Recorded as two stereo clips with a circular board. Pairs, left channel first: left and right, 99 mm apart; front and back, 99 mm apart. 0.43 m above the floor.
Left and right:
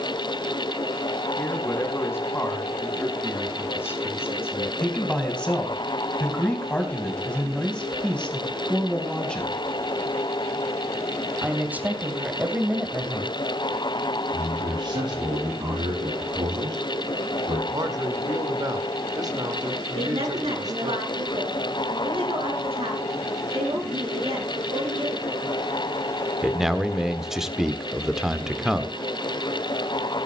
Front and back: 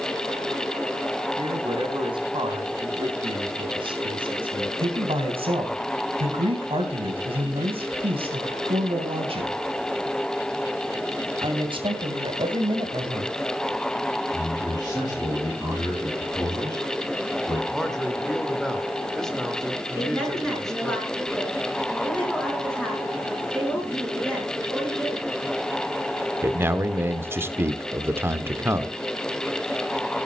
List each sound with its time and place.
1.4 s a man speaking: 155° left, 3.5 m
4.8 s a man speaking: 170° left, 3 m
11.4 s a woman speaking: 165° right, 2.0 m
14.3 s a man speaking: 60° right, 9 m
17.7 s a man speaking: 80° right, 1.6 m
19.9 s a woman speaking: 80° right, 6.5 m
26.4 s a man speaking: 175° right, 0.8 m